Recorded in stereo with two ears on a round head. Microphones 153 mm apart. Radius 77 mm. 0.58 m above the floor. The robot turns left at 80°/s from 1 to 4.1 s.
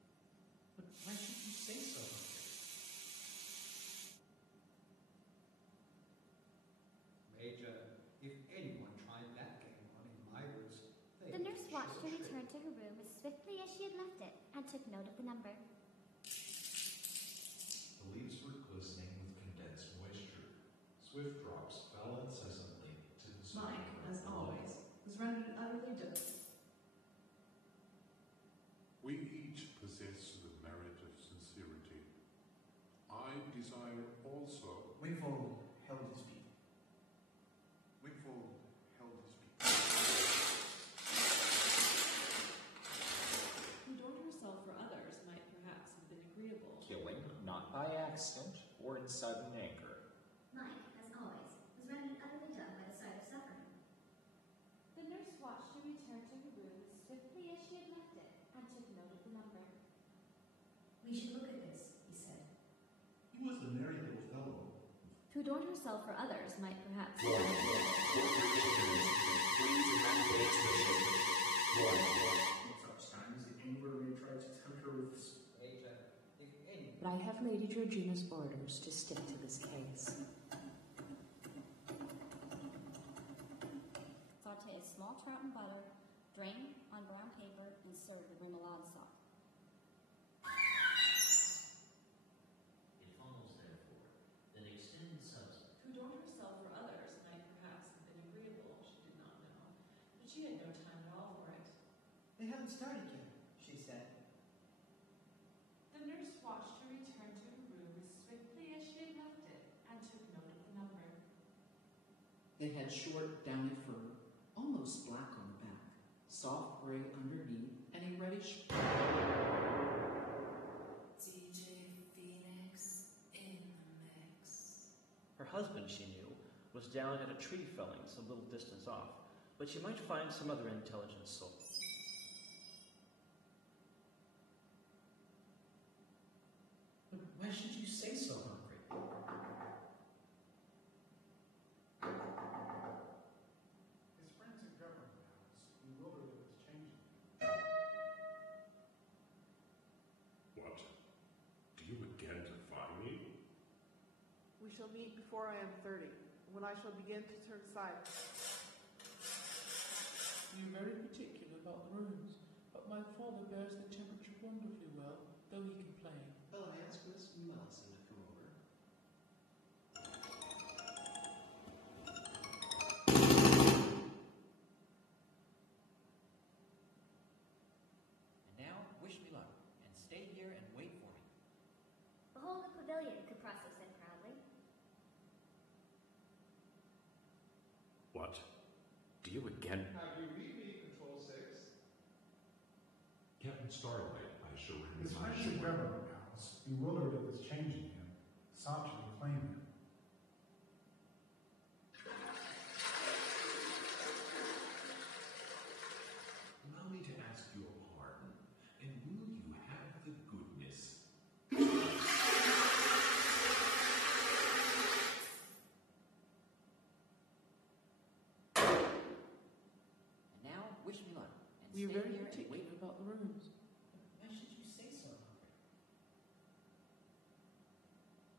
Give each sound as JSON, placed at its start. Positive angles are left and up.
{"t": 0.8, "sound": "a man speaking", "azimuth_deg": -5, "distance_m": 1.5}
{"t": 7.3, "sound": "a man speaking", "side_deg": -45, "distance_m": 1.6}
{"t": 11.3, "sound": "a woman speaking", "side_deg": 10, "distance_m": 0.6}
{"t": 16.2, "sound": "crumpling", "side_deg": 30, "distance_m": 1.6}
{"t": 18.0, "sound": "a man speaking", "side_deg": 35, "distance_m": 3.0}
{"t": 23.5, "sound": "a woman speaking", "side_deg": -35, "distance_m": 3.0}
{"t": 26.1, "sound": "a dropped coin", "side_deg": 30, "distance_m": 1.1}
{"t": 29.0, "sound": "a man speaking", "side_deg": 0, "distance_m": 1.4}
{"t": 35.0, "sound": "a man speaking", "side_deg": 20, "distance_m": 2.5}
{"t": 38.0, "sound": "a man speaking", "side_deg": 5, "distance_m": 1.4}
{"t": 39.6, "sound": "crumpling", "side_deg": 0, "distance_m": 2.0}
{"t": 43.8, "sound": "a woman speaking", "side_deg": 40, "distance_m": 0.9}
{"t": 46.8, "sound": "a man speaking", "side_deg": 20, "distance_m": 0.8}
{"t": 50.5, "sound": "a woman speaking", "side_deg": -55, "distance_m": 4.0}
{"t": 55.0, "sound": "a woman speaking", "side_deg": 15, "distance_m": 1.0}
{"t": 61.0, "sound": "a woman speaking", "side_deg": -10, "distance_m": 4.0}
{"t": 63.3, "sound": "a man speaking", "side_deg": -60, "distance_m": 3.5}
{"t": 65.3, "sound": "a woman speaking", "side_deg": 10, "distance_m": 0.8}
{"t": 67.2, "sound": "an alarm", "side_deg": 65, "distance_m": 1.1}
{"t": 72.6, "sound": "a man speaking", "side_deg": 75, "distance_m": 3.0}
{"t": 75.5, "sound": "a man speaking", "side_deg": 25, "distance_m": 2.0}
{"t": 77.0, "sound": "a woman speaking", "side_deg": -20, "distance_m": 0.6}
{"t": 79.2, "sound": "keys jangling", "side_deg": -70, "distance_m": 0.8}
{"t": 84.4, "sound": "a woman speaking", "side_deg": 25, "distance_m": 0.7}
{"t": 90.4, "sound": "a bird", "side_deg": 20, "distance_m": 1.3}
{"t": 93.0, "sound": "a man speaking", "side_deg": 60, "distance_m": 3.0}
{"t": 95.8, "sound": "a woman speaking", "side_deg": -35, "distance_m": 2.5}
{"t": 102.4, "sound": "a man speaking", "side_deg": 10, "distance_m": 2.5}
{"t": 105.9, "sound": "a woman speaking", "side_deg": -10, "distance_m": 3.5}
{"t": 112.6, "sound": "a woman speaking", "side_deg": 35, "distance_m": 0.9}
{"t": 118.7, "sound": "an explosion", "side_deg": -25, "distance_m": 2.5}
{"t": 121.2, "sound": "a woman speaking", "side_deg": 55, "distance_m": 2.0}
{"t": 125.4, "sound": "a man speaking", "side_deg": 0, "distance_m": 0.7}
{"t": 131.6, "sound": "a chime", "side_deg": -60, "distance_m": 3.5}
{"t": 137.1, "sound": "a man speaking", "side_deg": -45, "distance_m": 2.0}
{"t": 138.9, "sound": "knocking", "side_deg": -10, "distance_m": 3.5}
{"t": 144.2, "sound": "a man speaking", "side_deg": 0, "distance_m": 2.0}
{"t": 147.4, "sound": "a piano", "side_deg": -55, "distance_m": 2.5}
{"t": 150.6, "sound": "a man speaking", "side_deg": 60, "distance_m": 1.5}
{"t": 154.6, "sound": "a woman speaking", "side_deg": -15, "distance_m": 0.6}
{"t": 158.1, "sound": "sawing", "side_deg": 50, "distance_m": 1.4}
{"t": 160.5, "sound": "a woman speaking", "side_deg": -35, "distance_m": 0.7}
{"t": 166.5, "sound": "a man speaking", "side_deg": 35, "distance_m": 1.5}
{"t": 169.9, "sound": "a ringtone", "side_deg": 35, "distance_m": 0.5}
{"t": 173.1, "sound": "a drill", "side_deg": 30, "distance_m": 0.9}
{"t": 178.5, "sound": "a man speaking", "side_deg": -40, "distance_m": 0.8}
{"t": 182.3, "sound": "a woman speaking", "side_deg": 10, "distance_m": 0.9}
{"t": 188.1, "sound": "a man speaking", "side_deg": 10, "distance_m": 0.6}
{"t": 189.9, "sound": "a woman speaking", "side_deg": -5, "distance_m": 1.9}
{"t": 193.4, "sound": "a man speaking", "side_deg": 25, "distance_m": 1.2}
{"t": 195.0, "sound": "a man speaking", "side_deg": 10, "distance_m": 3.0}
{"t": 201.9, "sound": "a toilet flushing", "side_deg": 60, "distance_m": 0.5}
{"t": 206.6, "sound": "a man speaking", "side_deg": -55, "distance_m": 3.0}
{"t": 211.5, "sound": "a toilet flushing", "side_deg": 5, "distance_m": 2.5}
{"t": 215.2, "sound": "a dropped coin", "side_deg": -20, "distance_m": 2.5}
{"t": 218.6, "sound": "a gunshot", "side_deg": 0, "distance_m": 0.5}
{"t": 220.3, "sound": "a man speaking", "side_deg": -25, "distance_m": 0.7}
{"t": 221.7, "sound": "a woman speaking", "side_deg": 0, "distance_m": 0.9}
{"t": 223.9, "sound": "a man speaking", "side_deg": 40, "distance_m": 2.5}